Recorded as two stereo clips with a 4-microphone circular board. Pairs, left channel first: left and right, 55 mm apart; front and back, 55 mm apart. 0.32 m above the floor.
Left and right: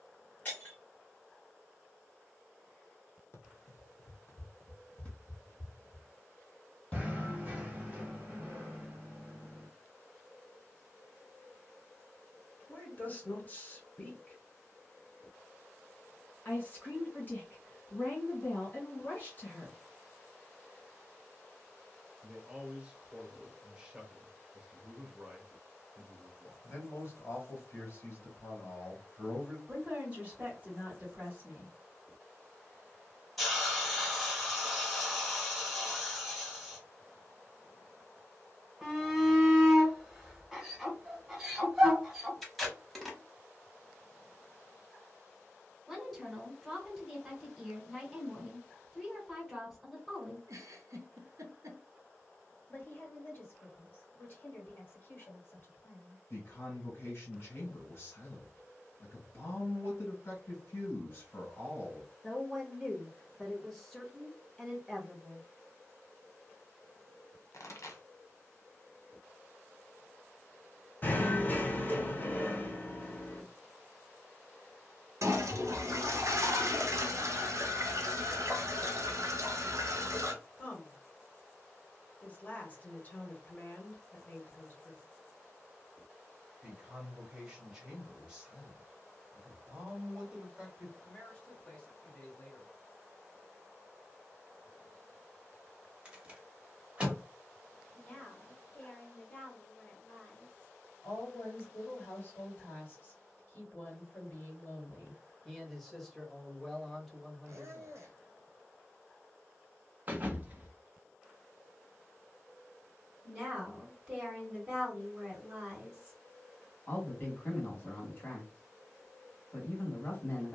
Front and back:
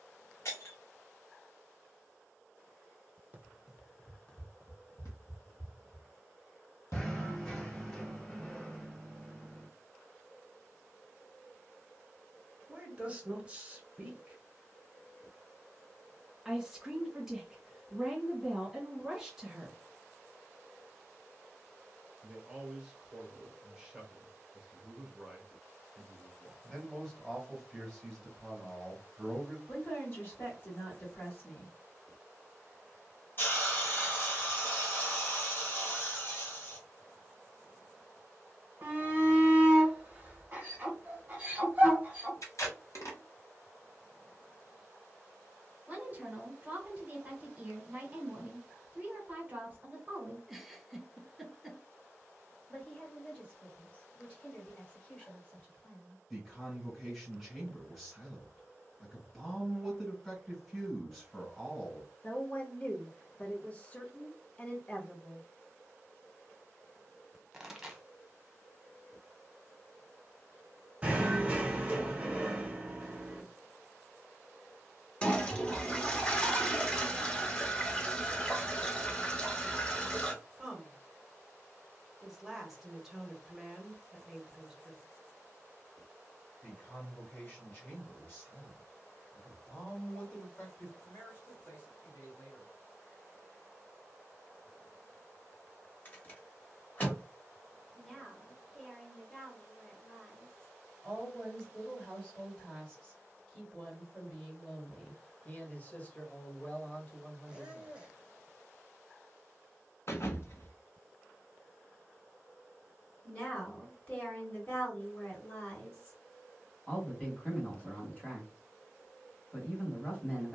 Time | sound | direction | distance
0.5 | breaking glass | 35° left | 1.5 m
3.3 | running footsteps | 125° left | 0.6 m
5.0 | a thud | 30° left | 1.8 m
6.9 | knocking | 75° right | 0.9 m
12.7 | a woman speaking | 125° left | 1.2 m
16.4 | a woman speaking | 105° left | 1.6 m
22.2 | a man speaking | 130° right | 1.1 m
26.6 | a man speaking | 80° left | 1.5 m
29.7 | a woman speaking | 40° right | 1.2 m
33.4 | a hiss | 10° left | 1.2 m
38.8 | a shout | 165° right | 1.5 m
42.4 | tape being pulled | 5° left | 0.9 m
45.9 | a woman speaking | straight behind | 1.5 m
50.5 | a giggle | 95° right | 0.6 m
52.7 | a woman speaking | 60° left | 1.9 m
56.3 | a man speaking | 85° left | 2 m
62.2 | a woman speaking | 5° left | 0.9 m
67.5 | a pop | 100° left | 0.8 m
71.0 | knocking | 125° left | 0.8 m
75.2 | a toilet flushing | 70° right | 0.8 m
80.6 | a woman speaking | 100° left | 1.0 m
86.6 | a man speaking | 20° right | 1.4 m
91.0 | a man speaking | 35° left | 1.7 m
96.0 | a rattle | 35° right | 1.1 m
98.0 | a woman speaking | 70° left | 0.9 m
101.0 | a woman speaking | 65° left | 2.0 m
105.5 | a man speaking | 5° left | 0.9 m
107.5 | a squeak | 110° right | 0.7 m
110.1 | a thud | 35° right | 0.6 m
113.2 | a woman speaking | 30° right | 1.7 m
116.9 | a man speaking | 55° left | 1.4 m